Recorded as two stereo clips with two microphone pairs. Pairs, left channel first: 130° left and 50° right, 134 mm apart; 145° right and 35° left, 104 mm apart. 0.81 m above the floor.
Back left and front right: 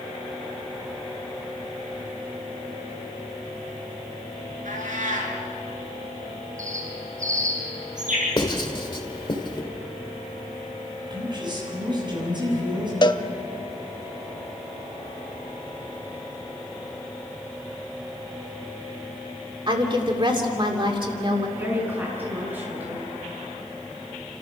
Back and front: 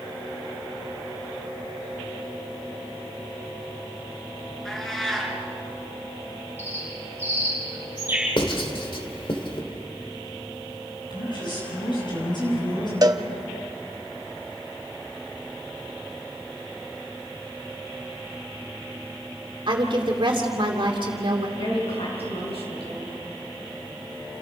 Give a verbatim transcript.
I would give the rest of my life to know what very cracked emotion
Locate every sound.
4.7 s a cat meowing: 60° right, 4 m
6.6 s a bird: 40° right, 6.5 m
8.4 s writing: straight behind, 2 m
11.1 s a woman speaking: 105° right, 7 m
13.0 s a cowbell: 80° left, 0.6 m
19.7 s a woman speaking: straight ahead, 3 m
21.6 s a woman speaking: 125° right, 7.5 m